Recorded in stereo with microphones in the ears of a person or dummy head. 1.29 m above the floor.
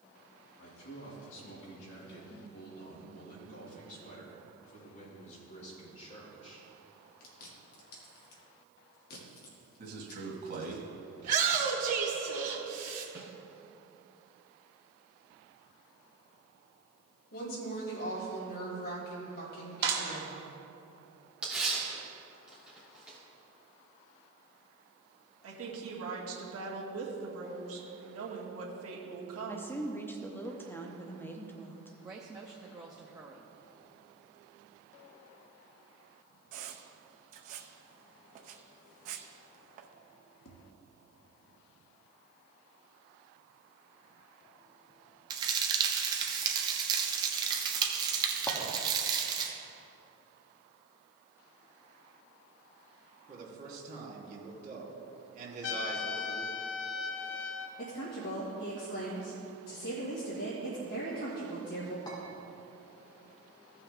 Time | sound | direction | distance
0.6 | a man speaking | 85° left | 2.5 m
7.2 | chewing | 60° left (ahead or behind) | 2 m
9.8 | a man speaking | 55° right (ahead or behind) | 1.7 m
11.2 | a shout | 50° right (ahead or behind) | 2.5 m
13.2 | a snare drum | 10° right (ahead or behind) | 2.5 m
17.3 | a woman speaking | 55° left (ahead or behind) | 3 m
19.8 | a clap | 60° right (ahead or behind) | 2.5 m
21.4 | tearing paper | 5° right (ahead or behind) | 3 m
25.4 | a woman speaking | 80° right | 1.9 m
29.5 | a woman speaking | 10° left (ahead or behind) | 0.7 m
32.0 | a woman speaking | 15° right (ahead or behind) | 0.7 m
36.5 | a squeak | 40° right (ahead or behind) | 0.7 m
40.5 | tapping | 75° left (ahead or behind) | 1.3 m
45.3 | a crack | 25° right (ahead or behind) | 1.3 m
48.5 | a clink | 15° left (ahead or behind) | 1.5 m
53.3 | a man speaking | 45° right (ahead or behind) | 3.5 m
55.6 | a trumpet | 75° left (ahead or behind) | 0.6 m
57.8 | a woman speaking | 65° left (ahead or behind) | 2.0 m
62.1 | a clink | 25° left (ahead or behind) | 3 m